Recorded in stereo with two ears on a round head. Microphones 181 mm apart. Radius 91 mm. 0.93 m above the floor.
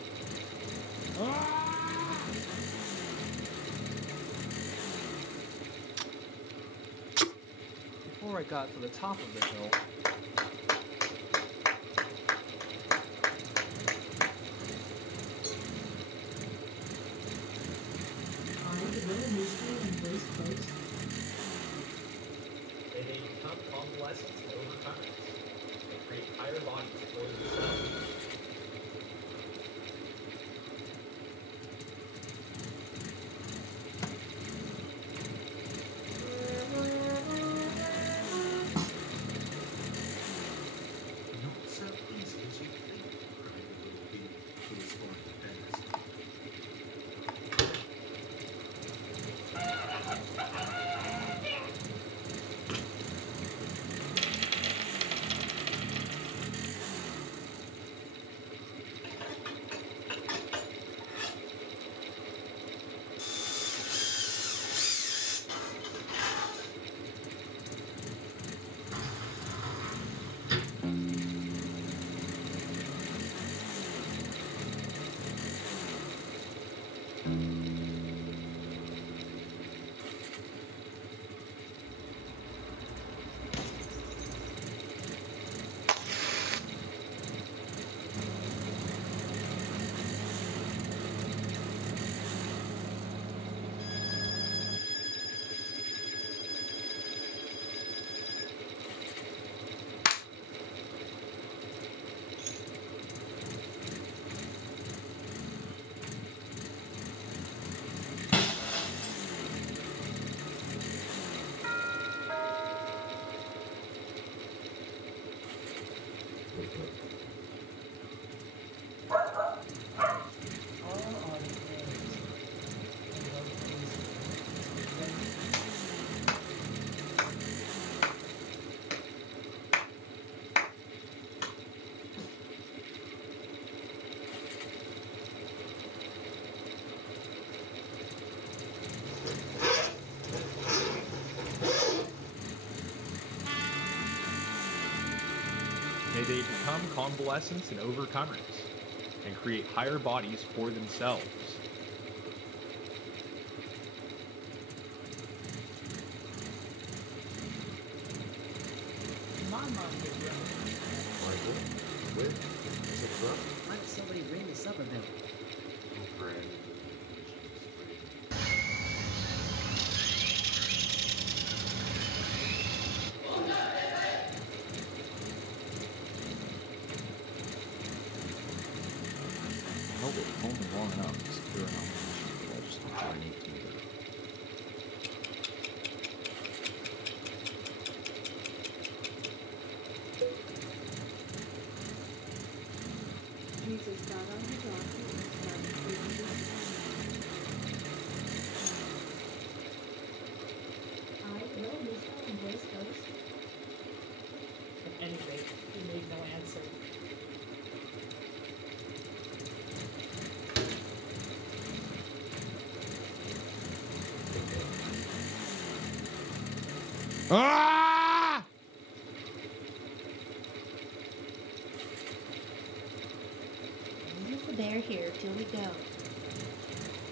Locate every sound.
1.1 s a scream: 20° left (ahead or behind), 0.8 m; by 2.3 s 50° left (ahead or behind), 2.5 m
6.0 s tape being pulled: 60° right (ahead or behind), 0.8 m
8.1 s a man speaking: 5° left (ahead or behind), 1.0 m
9.4 s a clap: 15° left (ahead or behind), 3.5 m
15.4 s a cowbell: 10° right (ahead or behind), 4.5 m
18.6 s a woman speaking: 30° left (ahead or behind), 9 m
22.9 s a man speaking: 10° right (ahead or behind), 5 m
27.2 s a whoosh: 60° left (ahead or behind), 3.5 m
34.0 s a microwave: 15° left (ahead or behind), 0.6 m
36.2 s a flute: 55° right (ahead or behind), 1.7 m
38.8 s a snare drum: 20° right (ahead or behind), 1.5 m
41.3 s a man speaking: 70° left (ahead or behind), 4 m
45.7 s an alarm clock: 15° left (ahead or behind), 0.9 m
47.5 s a door slam: 60° right (ahead or behind), 1.6 m
49.5 s a scream: centre (ahead or behind), 2.5 m
52.7 s writing: 5° right (ahead or behind), 3 m
54.2 s a rattle: 30° right (ahead or behind), 1.0 m
59.0 s dishes clattering: 10° left (ahead or behind), 7 m
63.2 s a drill: 60° left (ahead or behind), 4 m
65.5 s dishes clattering: 70° left (ahead or behind), 1.3 m
68.9 s a sliding door: 20° right (ahead or behind), 6 m
70.8 s a piano: 5° right (ahead or behind), 0.6 m
77.2 s a piano: 60° left (ahead or behind), 4 m
81.9 s a bird: 35° right (ahead or behind), 3 m
83.5 s an explosion: 30° left (ahead or behind), 1.6 m
85.9 s a crack: 50° right (ahead or behind), 0.8 m
88.2 s a microwave: 25° right (ahead or behind), 0.6 m
93.8 s a violin: 35° left (ahead or behind), 7 m
100.0 s a clap: 50° left (ahead or behind), 0.7 m
102.4 s keys jangling: 40° right (ahead or behind), 1.7 m
108.3 s breaking glass: 10° left (ahead or behind), 3.5 m
111.6 s a doorbell: 10° right (ahead or behind), 8.5 m
116.5 s laughter: 30° right (ahead or behind), 2.5 m
119.1 s a shout: 10° right (ahead or behind), 0.9 m
120.8 s a woman speaking: 15° right (ahead or behind), 6.5 m
125.5 s a clap: 35° left (ahead or behind), 5.5 m
132.2 s a snare drum: 20° left (ahead or behind), 6 m
139.1 s a zipper: 10° left (ahead or behind), 8.5 m
143.4 s a trumpet: 25° right (ahead or behind), 3.5 m
146.1 s a man speaking: 5° right (ahead or behind), 0.8 m
159.4 s a woman speaking: 20° right (ahead or behind), 1.3 m
161.2 s a man speaking: 80° right, 2 m
163.7 s a man speaking: 55° right (ahead or behind), 1.6 m
165.9 s a man speaking: 10° right (ahead or behind), 8.5 m
168.3 s a bird: 50° right (ahead or behind), 1.1 m
173.2 s a shout: 50° left (ahead or behind), 5.5 m
179.9 s a man speaking: 25° left (ahead or behind), 1.1 m
182.8 s a zipper: 10° left (ahead or behind), 7 m
185.0 s ticking: 55° left (ahead or behind), 1.5 m
190.2 s a cowbell: 70° right (ahead or behind), 1.2 m
193.6 s a woman speaking: 20° right (ahead or behind), 2 m
198.6 s keys jangling: 45° left (ahead or behind), 0.5 m
201.2 s a woman speaking: 20° left (ahead or behind), 5.5 m
204.8 s a woman speaking: 25° right (ahead or behind), 3.5 m
210.5 s a door slam: 50° right (ahead or behind), 1.4 m
214.3 s laughter: 30° left (ahead or behind), 3 m
217.3 s a scream: centre (ahead or behind), 0.6 m
224.0 s a woman speaking: 30° right (ahead or behind), 1.7 m